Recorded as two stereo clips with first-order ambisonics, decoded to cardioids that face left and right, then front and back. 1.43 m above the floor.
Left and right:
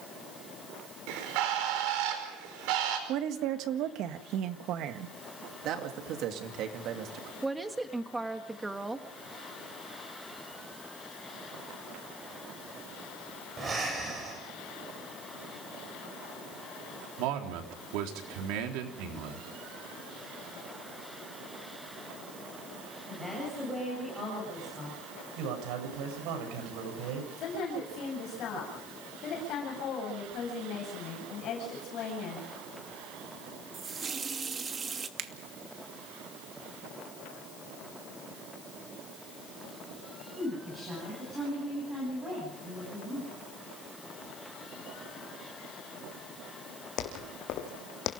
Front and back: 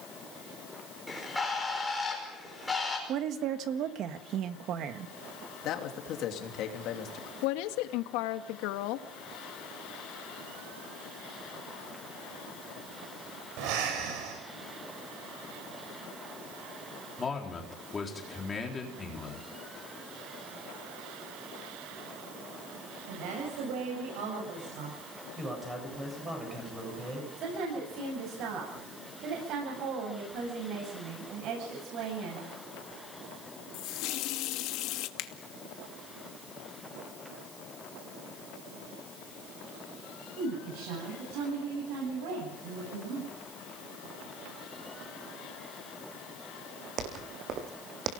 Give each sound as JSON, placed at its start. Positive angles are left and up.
{"t": 1.1, "sound": "a bird", "azimuth_deg": -85, "distance_m": 5.0}
{"t": 3.1, "sound": "a woman speaking", "azimuth_deg": -135, "distance_m": 1.5}
{"t": 5.6, "sound": "a man speaking", "azimuth_deg": -45, "distance_m": 3.0}
{"t": 7.4, "sound": "a woman speaking", "azimuth_deg": -5, "distance_m": 1.8}
{"t": 13.6, "sound": "breathing", "azimuth_deg": -160, "distance_m": 7.0}
{"t": 17.2, "sound": "a man speaking", "azimuth_deg": -75, "distance_m": 4.0}
{"t": 23.1, "sound": "a woman speaking", "azimuth_deg": 180, "distance_m": 9.0}
{"t": 25.4, "sound": "a man speaking", "azimuth_deg": -100, "distance_m": 9.0}
{"t": 27.4, "sound": "a woman speaking", "azimuth_deg": 140, "distance_m": 8.5}
{"t": 33.7, "sound": "a running tap", "azimuth_deg": -20, "distance_m": 1.3}
{"t": 35.2, "sound": "a finger snap", "azimuth_deg": -45, "distance_m": 1.3}
{"t": 40.4, "sound": "a woman speaking", "azimuth_deg": -165, "distance_m": 10.0}
{"t": 47.0, "sound": "footsteps", "azimuth_deg": 130, "distance_m": 4.5}